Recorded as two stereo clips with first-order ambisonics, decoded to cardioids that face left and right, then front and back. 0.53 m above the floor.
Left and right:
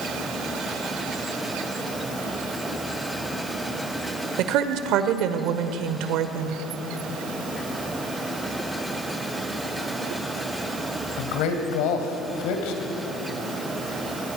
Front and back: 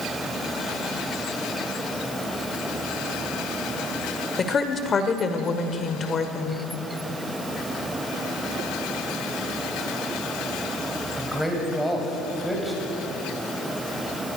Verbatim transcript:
The curtains parted and a woman came toward them. A great gulf fixed.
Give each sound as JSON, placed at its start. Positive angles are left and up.
{"t": 4.4, "sound": "a woman speaking", "azimuth_deg": -65, "distance_m": 1.5}
{"t": 11.2, "sound": "a man speaking", "azimuth_deg": 90, "distance_m": 3.0}